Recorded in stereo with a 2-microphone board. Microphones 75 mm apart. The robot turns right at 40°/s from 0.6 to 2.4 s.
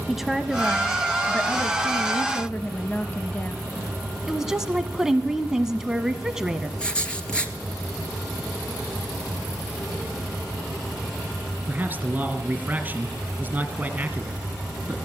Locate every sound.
0.1 s a woman speaking: 5° right (ahead or behind), 1.0 m; by 3.6 s 20° left (ahead or behind), 1.0 m
4.3 s a woman speaking: 10° right (ahead or behind), 1.3 m
6.8 s writing: 15° left (ahead or behind), 2 m
11.7 s a man speaking: 20° right (ahead or behind), 2.5 m